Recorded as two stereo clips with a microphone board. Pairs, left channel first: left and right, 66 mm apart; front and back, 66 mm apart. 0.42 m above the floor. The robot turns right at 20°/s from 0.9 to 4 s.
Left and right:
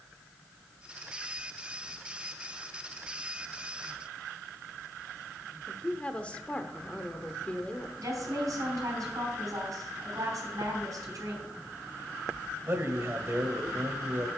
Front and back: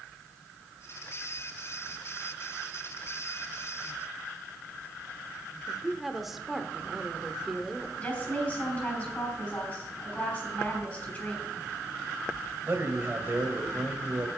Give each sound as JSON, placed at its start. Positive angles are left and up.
{"t": 5.7, "sound": "a woman speaking", "azimuth_deg": 105, "distance_m": 0.9}
{"t": 8.0, "sound": "a woman speaking", "azimuth_deg": -65, "distance_m": 4.5}
{"t": 12.7, "sound": "a man speaking", "azimuth_deg": -130, "distance_m": 1.7}